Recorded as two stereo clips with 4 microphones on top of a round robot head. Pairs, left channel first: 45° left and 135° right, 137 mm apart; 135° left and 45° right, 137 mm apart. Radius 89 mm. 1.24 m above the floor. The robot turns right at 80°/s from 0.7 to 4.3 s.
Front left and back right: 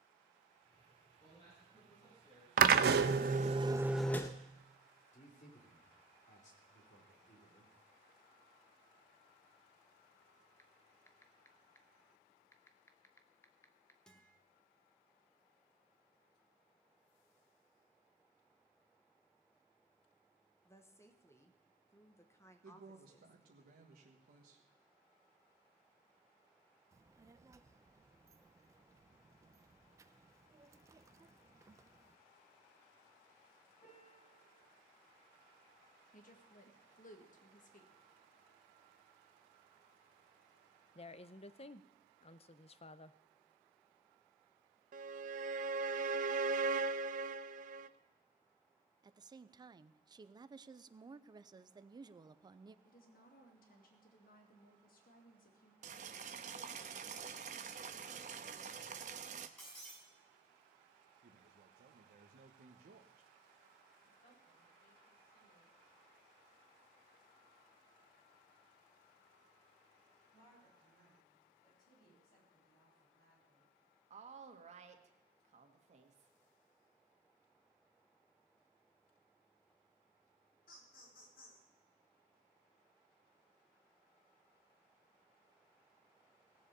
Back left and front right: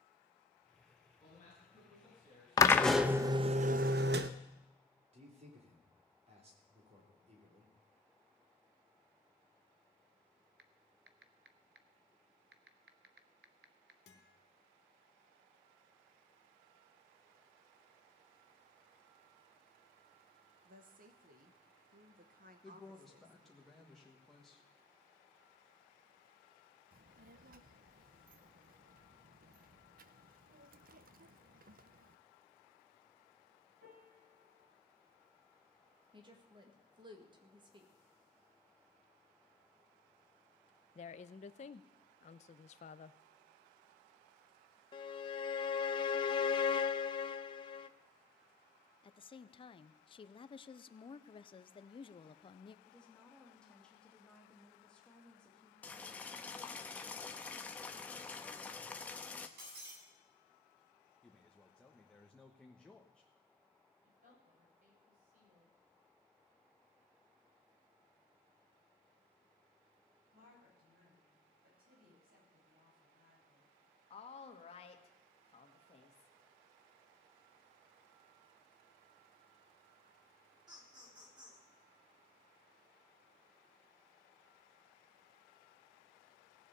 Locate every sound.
1.2 s a man speaking: 85° left, 8 m; by 3.6 s 85° right, 8 m
2.6 s a drill: 160° right, 0.6 m; by 4.3 s 25° right, 0.6 m
5.1 s a man speaking: 5° left, 3 m
10.6 s typing on a keyboard: 30° right, 0.7 m
14.1 s a guitar: 130° left, 1.4 m
20.6 s a woman speaking: 30° right, 1.3 m
22.6 s a woman speaking: 135° right, 1.6 m
26.9 s a child speaking: 65° right, 0.6 m
33.8 s a piano: 20° right, 6.5 m
36.1 s a woman speaking: 15° left, 1.9 m
41.0 s a woman speaking: 90° left, 0.6 m
44.9 s a violin: 170° right, 0.7 m
49.0 s a woman speaking: 175° left, 0.7 m
52.9 s a woman speaking: 50° left, 2.5 m
55.8 s boiling: 150° right, 0.6 m
59.6 s breaking glass: 40° right, 7.5 m
61.2 s a man speaking: 140° right, 1.2 m
64.0 s a woman speaking: 5° right, 7 m
70.3 s a woman speaking: 20° right, 9.5 m
74.1 s a woman speaking: 175° right, 1.8 m
80.7 s laughter: 20° left, 4.5 m